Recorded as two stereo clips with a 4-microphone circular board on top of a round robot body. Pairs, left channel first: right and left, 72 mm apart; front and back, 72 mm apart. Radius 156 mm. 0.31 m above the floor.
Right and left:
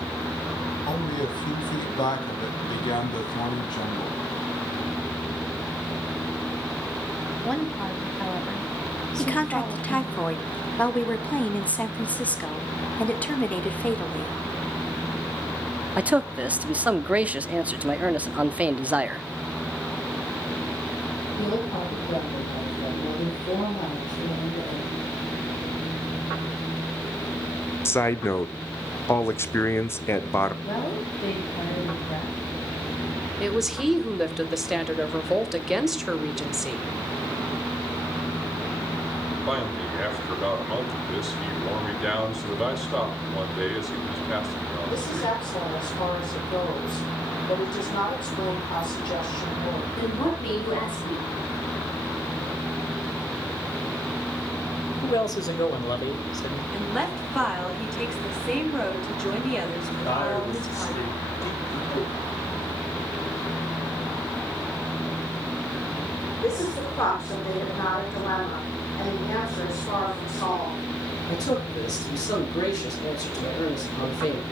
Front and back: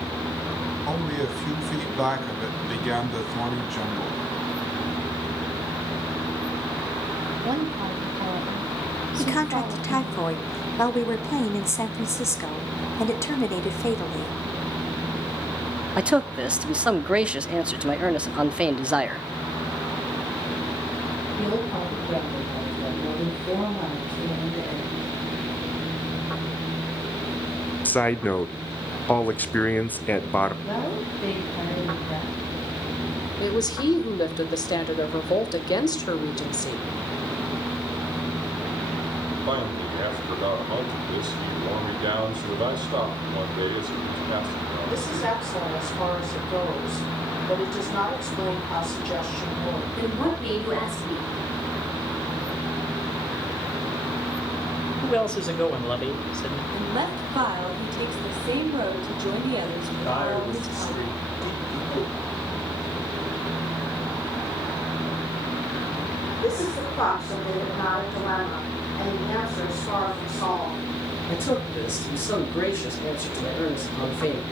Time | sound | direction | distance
0.9 | a man speaking | 90° right | 3 m
7.4 | a woman speaking | 170° right | 3 m
9.2 | a woman speaking | 30° right | 1.9 m
16.0 | a man speaking | 130° left | 0.9 m
21.4 | a woman speaking | 70° right | 7.5 m
27.9 | a man speaking | 55° right | 1.2 m
30.6 | a woman speaking | 70° right | 4.5 m
33.4 | a woman speaking | 5° left | 1.9 m
39.5 | a man speaking | straight behind | 7 m
44.9 | a woman speaking | 80° right | 8.5 m
50.0 | a woman speaking | 85° right | 8.5 m
55.0 | a man speaking | 75° right | 2.5 m
56.7 | a woman speaking | 170° right | 6 m
60.0 | a man speaking | 50° right | 7.5 m
66.4 | a woman speaking | 45° right | 7.5 m
71.3 | a man speaking | 60° right | 6.5 m